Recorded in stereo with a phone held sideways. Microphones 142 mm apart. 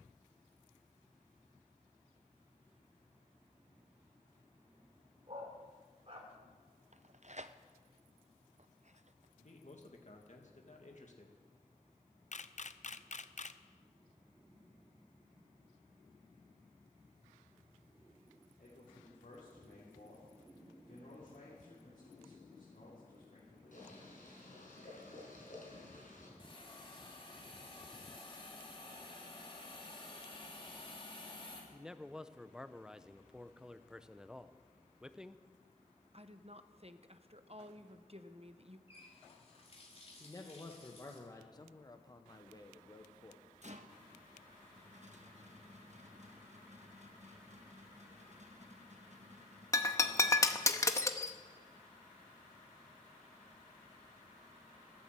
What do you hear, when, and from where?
5.3 s a dog barking: 45° right (ahead or behind), 2 m
6.9 s tearing paper: 55° right (ahead or behind), 0.6 m
9.4 s a man speaking: 55° left (ahead or behind), 2 m
12.3 s a camera shutter: 55° left (ahead or behind), 0.5 m
18.6 s a man speaking: 70° left (ahead or behind), 4.5 m
23.7 s boiling: 65° left (ahead or behind), 5 m
26.4 s a hiss: 35° left (ahead or behind), 3 m
31.7 s a man speaking: 5° right (ahead or behind), 0.7 m
36.1 s a woman speaking: 45° right (ahead or behind), 0.8 m
38.9 s a running tap: 45° left (ahead or behind), 2.5 m
40.2 s a man speaking: 25° left (ahead or behind), 1.2 m
41.5 s a man speaking: 30° left (ahead or behind), 1.1 m
43.6 s a rattle: 55° right (ahead or behind), 1.0 m
49.7 s breaking glass: 20° left (ahead or behind), 0.8 m